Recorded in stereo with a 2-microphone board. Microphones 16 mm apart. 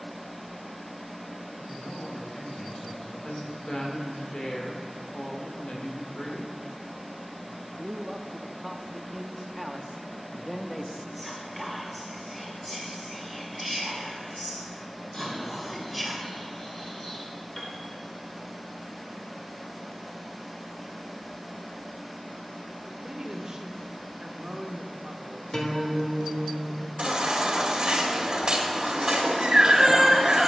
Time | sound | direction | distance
1.6 | a man speaking | 30° left (ahead or behind) | 3.5 m
3.2 | a woman speaking | 65° left (ahead or behind) | 1.8 m
7.5 | a man speaking | centre (ahead or behind) | 0.6 m
11.2 | whispering | centre (ahead or behind) | 2 m
15.1 | a bird | 45° left (ahead or behind) | 4 m
17.6 | a piano | 15° left (ahead or behind) | 2.5 m
22.9 | a woman speaking | 50° right (ahead or behind) | 1.3 m
25.5 | a guitar | 45° left (ahead or behind) | 1.2 m
27.0 | a baby crying | 55° right (ahead or behind) | 1.3 m